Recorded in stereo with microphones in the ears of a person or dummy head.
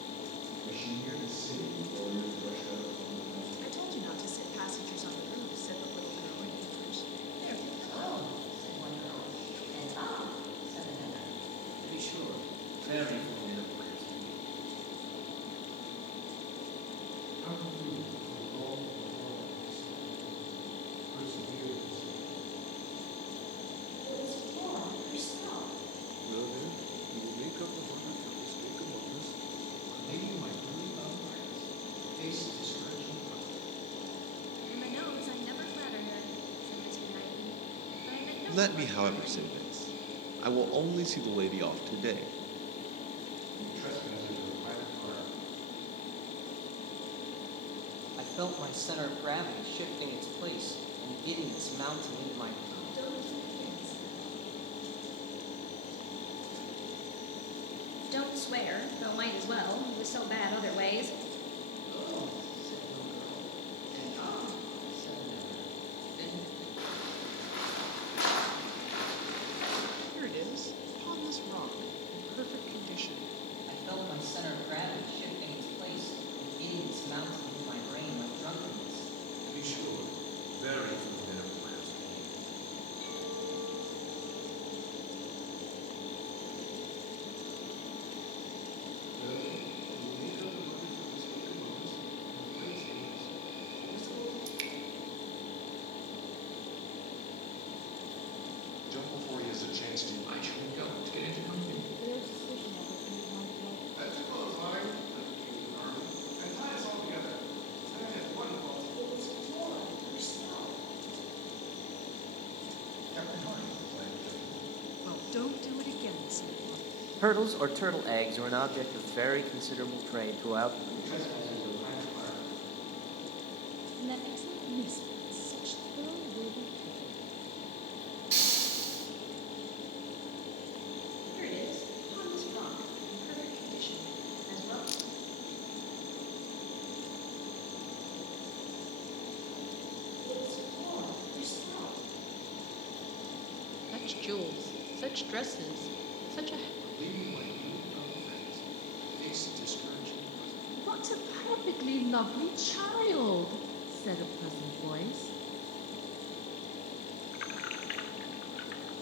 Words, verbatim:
Was she here to sit or were you rushed out of the I told you not to sit passengers on the roof, said the little girl in English. There you go, said one girl. And ah, said another. To be sure, very formidable. How can you, with all the world, persevere? It was Flora herself. Well then, you will make up the hundred for mistake among us. A lady might really love friends. Face discouraging. In my nose, I never flatter her, said Mister Knightley. Let me, however, say this. I will only see the lady off today. I felt my center of gravity shifting its place and giddiness mounting into my Don't swear, though might as well. He was so bad other ways. Oh, said one girl. And ah, said another. And here it is, upon this rock, in perfect condition. I felt my center of gravity shifting its place and giddiness mounting into my brain like drunkenness. To be sure, very formidable as pain. Jump before he has a chance to. I shouldn't go to get into company. There's suspicion of it. That's a close line. And tie us all together. I have one call. It was Flora herself. Captain Hardy. Well, don't do it again, Sam. Turtles or turtle eggs are an object of very considerable trade throughout the And that excellent miss with such thorough-worthy people. Here it is, upon this rock, in perfect condition, as well. It was Flora herself. Such jewels, such dresses, such a... Leaving my new friends, face discouraging. What a perfectly lovely child, said a pleasant voice.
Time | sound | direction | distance
0.6 | a man speaking | 40° right (ahead or behind) | 6 m
3.6 | a woman speaking | 65° left (ahead or behind) | 1.7 m
7.9 | a woman speaking | 5° left (ahead or behind) | 8 m
11.8 | a man speaking | 55° right (ahead or behind) | 3 m
17.4 | a man speaking | 5° left (ahead or behind) | 6.5 m
24.0 | a woman speaking | 40° left (ahead or behind) | 6.5 m
26.3 | a man speaking | 45° right (ahead or behind) | 1.0 m
29.9 | a man speaking | centre (ahead or behind) | 6.5 m
34.7 | a woman speaking | 65° left (ahead or behind) | 1.4 m
38.5 | a man speaking | 60° right (ahead or behind) | 0.9 m
43.5 | a man speaking | 40° right (ahead or behind) | 7.5 m
48.2 | a man speaking | 15° right (ahead or behind) | 1.3 m
52.7 | a woman speaking | 55° left (ahead or behind) | 4.5 m
58.1 | a woman speaking | 55° left (ahead or behind) | 1.4 m
61.9 | a woman speaking | 55° left (ahead or behind) | 4 m
66.8 | footsteps | 70° left (ahead or behind) | 5 m
70.2 | a woman speaking | 70° right (ahead or behind) | 1.3 m
73.7 | a man speaking | 25° right (ahead or behind) | 6 m
79.5 | a man speaking | 60° right (ahead or behind) | 3.5 m
83.0 | a clink | 65° left (ahead or behind) | 6 m
89.2 | a man speaking | 50° left (ahead or behind) | 3 m
94.5 | dripping | 80° right | 2 m
98.9 | a man speaking | 20° left (ahead or behind) | 3 m
100.3 | a man speaking | 80° right | 3 m
101.9 | a woman speaking | 30° left (ahead or behind) | 0.6 m
104.0 | a man speaking | 25° right (ahead or behind) | 7.5 m
108.9 | a woman speaking | 35° left (ahead or behind) | 6 m
113.1 | a man speaking | 35° right (ahead or behind) | 8 m
115.0 | a woman speaking | 75° left (ahead or behind) | 0.8 m
117.2 | a man speaking | 15° right (ahead or behind) | 0.7 m
120.8 | a man speaking | 25° left (ahead or behind) | 8 m
124.0 | a woman speaking | 20° right (ahead or behind) | 0.5 m
128.3 | frying | 20° right (ahead or behind) | 6 m
131.4 | a woman speaking | 45° left (ahead or behind) | 3.5 m
134.9 | a crack | 60° left (ahead or behind) | 0.6 m
140.2 | a woman speaking | 40° left (ahead or behind) | 5.5 m
143.9 | a woman speaking | centre (ahead or behind) | 1.2 m
146.8 | a man speaking | 85° right | 3 m
150.8 | a woman speaking | 55° left (ahead or behind) | 0.7 m
157.3 | keys jangling | 55° left (ahead or behind) | 0.8 m